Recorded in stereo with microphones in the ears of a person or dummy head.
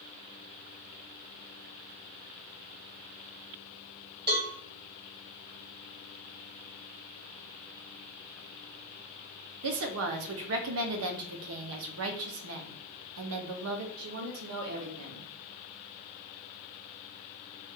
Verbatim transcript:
This it was which recommended them to the king as righteous men, and then beloved. She wanted to know everything.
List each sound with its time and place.
4.3 s a cowbell: 25° right (ahead or behind), 1.5 m
9.6 s a woman speaking: 70° right (ahead or behind), 0.6 m
14.0 s a woman speaking: 85° right, 0.8 m